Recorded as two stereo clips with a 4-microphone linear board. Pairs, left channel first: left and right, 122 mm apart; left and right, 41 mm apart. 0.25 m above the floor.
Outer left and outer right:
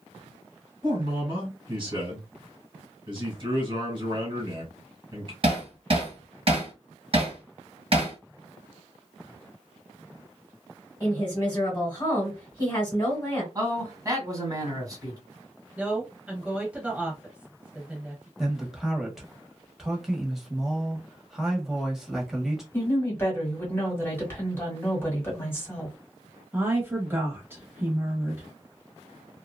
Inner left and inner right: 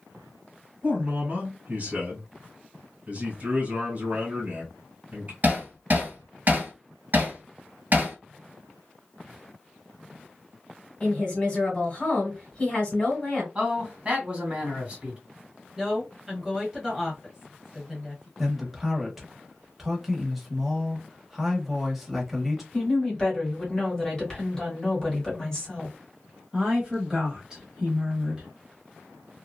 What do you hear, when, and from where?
0.8 s a man speaking: 35° right (ahead or behind), 1.8 m
5.4 s hammering: 50° right (ahead or behind), 1.6 m
11.0 s a woman speaking: 20° left (ahead or behind), 1.7 m
13.6 s a man speaking: 25° right (ahead or behind), 1.7 m
15.8 s a woman speaking: 10° right (ahead or behind), 0.9 m
18.4 s a man speaking: 5° right (ahead or behind), 0.9 m
22.7 s a woman speaking: 20° left (ahead or behind), 1.7 m
26.5 s a woman speaking: 15° right (ahead or behind), 1.1 m